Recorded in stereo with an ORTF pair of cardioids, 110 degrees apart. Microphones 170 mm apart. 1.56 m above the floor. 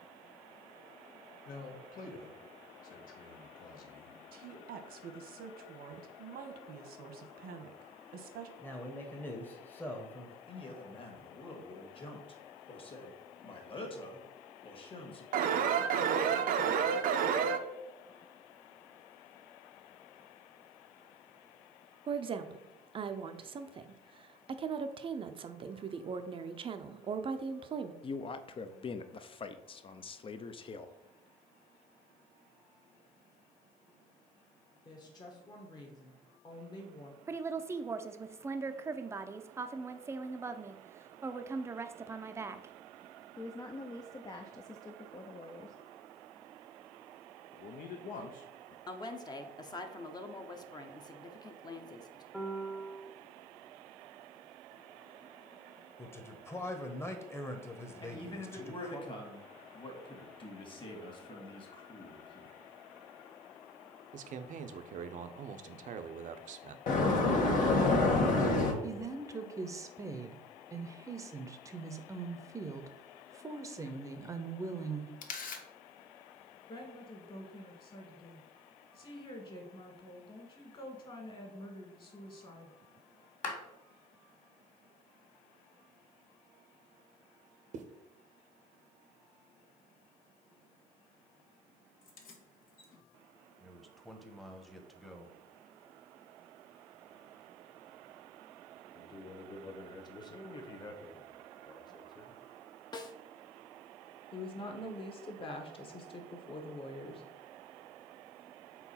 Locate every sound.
1.4 s a man speaking: 60° left, 1.5 m
4.3 s a woman speaking: 70° right, 1.1 m
8.6 s a man speaking: 10° left, 1.1 m
10.5 s a man speaking: 35° left, 1.6 m
15.3 s an alarm: 65° right, 0.7 m
22.1 s a woman speaking: 35° right, 0.6 m
28.0 s a man speaking: 35° left, 0.6 m
34.9 s a woman speaking: 25° left, 1.1 m
37.3 s a woman speaking: 15° right, 0.6 m
43.4 s a woman speaking: 25° left, 0.6 m
47.5 s a man speaking: 55° left, 0.7 m
48.9 s a woman speaking: 25° left, 0.9 m
52.3 s a piano: 5° left, 0.9 m
56.0 s a man speaking: 15° left, 1.1 m
58.0 s a man speaking: 30° left, 1.7 m
64.1 s a man speaking: 55° right, 0.7 m
66.9 s a door slam: 60° left, 1.3 m
68.8 s a woman speaking: 20° right, 0.8 m
75.2 s a camera shutter: 60° left, 0.9 m
76.7 s a woman speaking: 35° left, 2 m
83.4 s a clap: 55° left, 2 m
87.7 s a zipper: 55° right, 0.8 m
92.0 s keys jangling: 70° left, 1.4 m
93.6 s a man speaking: straight ahead, 1.0 m
99.0 s a man speaking: 25° left, 1.3 m
102.9 s a snare drum: 25° left, 0.7 m
104.3 s a woman speaking: 35° left, 1.3 m